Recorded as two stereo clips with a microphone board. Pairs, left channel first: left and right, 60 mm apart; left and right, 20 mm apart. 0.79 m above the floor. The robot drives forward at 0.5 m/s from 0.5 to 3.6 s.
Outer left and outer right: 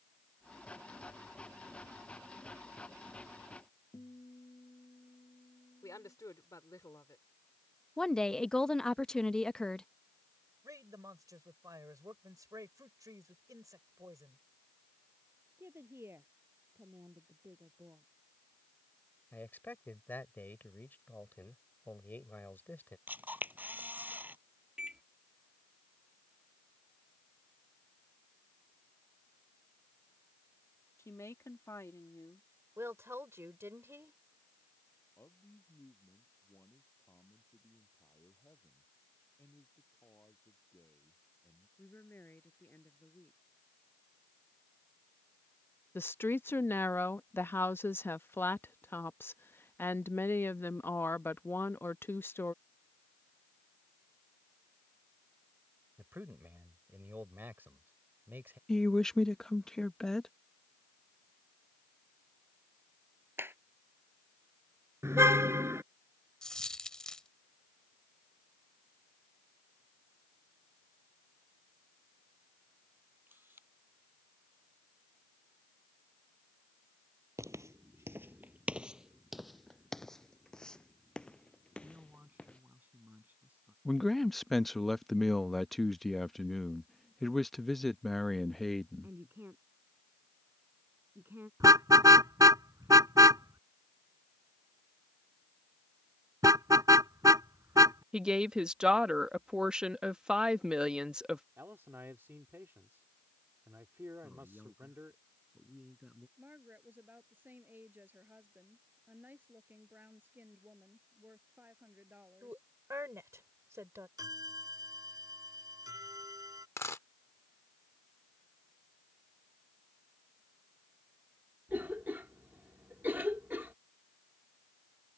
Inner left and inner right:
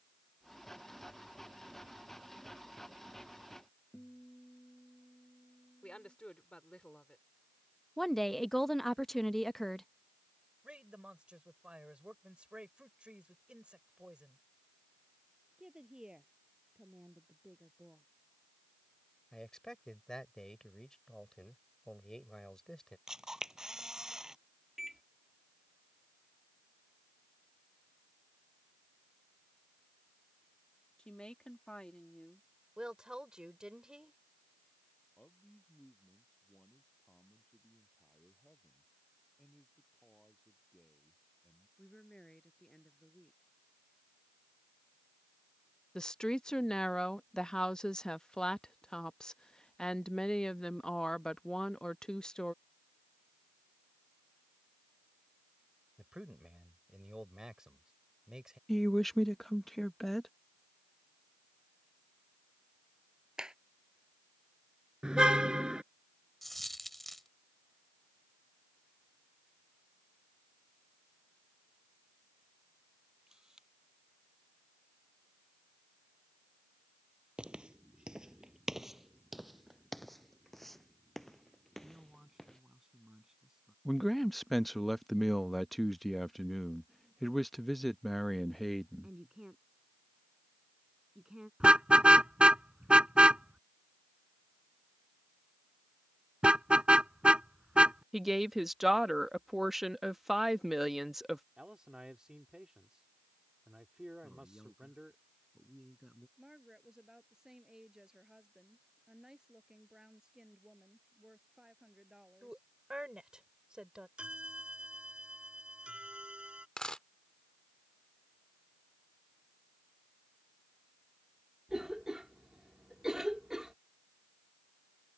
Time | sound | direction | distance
3.9 | a guitar | 85° left | ?
5.8 | a woman speaking | 70° left (ahead or behind) | ?
8.0 | a woman speaking | 15° left (ahead or behind) | ?
10.6 | a man speaking | 75° right (ahead or behind) | ?
15.6 | a woman speaking | 45° right (ahead or behind) | ?
19.3 | a man speaking | 30° left (ahead or behind) | ?
23.1 | a camera shutter | 30° right (ahead or behind) | ?
24.8 | a microwave | 15° right (ahead or behind) | ?
31.0 | a woman speaking | 55° left (ahead or behind) | ?
32.8 | a woman speaking | 45° right (ahead or behind) | ?
35.2 | a man speaking | 45° left (ahead or behind) | ?
41.8 | a woman speaking | 35° left (ahead or behind) | ?
46.0 | a woman speaking | 40° left (ahead or behind) | ?
56.0 | a man speaking | 35° right (ahead or behind) | ?
58.7 | a woman speaking | 10° left (ahead or behind) | ?
63.4 | a clap | 40° right (ahead or behind) | ?
65.0 | a car horn | 50° right (ahead or behind) | ?
66.4 | a dropped coin | 10° left (ahead or behind) | ?
73.3 | a camera shutter | 35° right (ahead or behind) | ?
77.4 | footsteps | 60° right (ahead or behind) | ?
81.8 | a man speaking | 30° right (ahead or behind) | ?
83.8 | a man speaking | 5° left (ahead or behind) | ?
89.0 | a woman speaking | 40° right (ahead or behind) | ?
91.6 | a car horn | 75° right (ahead or behind) | ?
98.1 | a woman speaking | 10° right (ahead or behind) | ?
101.6 | a man speaking | 40° right (ahead or behind) | ?
104.2 | a man speaking | 10° right (ahead or behind) | ?
106.4 | a woman speaking | 30° right (ahead or behind) | ?
112.4 | a woman speaking | 50° right (ahead or behind) | ?
114.2 | a bell | 80° right | ?
116.8 | a dropped coin | 50° left (ahead or behind) | ?
121.7 | a cough | 35° right (ahead or behind) | ?